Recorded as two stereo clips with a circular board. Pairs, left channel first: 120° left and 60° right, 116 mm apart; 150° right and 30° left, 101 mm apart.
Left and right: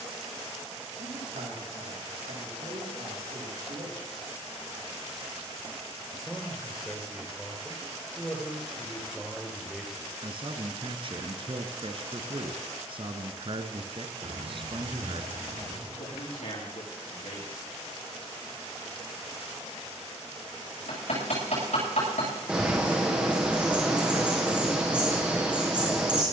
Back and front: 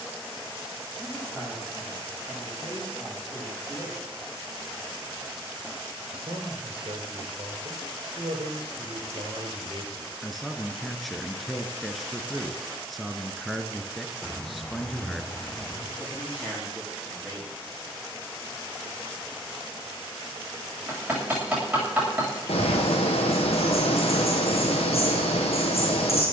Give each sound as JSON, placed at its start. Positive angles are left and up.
{"t": 1.0, "sound": "a man speaking", "azimuth_deg": -55, "distance_m": 8.0}
{"t": 6.1, "sound": "a man speaking", "azimuth_deg": 30, "distance_m": 3.0}
{"t": 10.2, "sound": "a man speaking", "azimuth_deg": -60, "distance_m": 1.5}
{"t": 14.2, "sound": "footsteps", "azimuth_deg": -60, "distance_m": 1.7}
{"t": 16.0, "sound": "a man speaking", "azimuth_deg": 120, "distance_m": 9.0}
{"t": 20.9, "sound": "hammering", "azimuth_deg": 105, "distance_m": 9.5}
{"t": 22.5, "sound": "a bird", "azimuth_deg": -140, "distance_m": 3.0}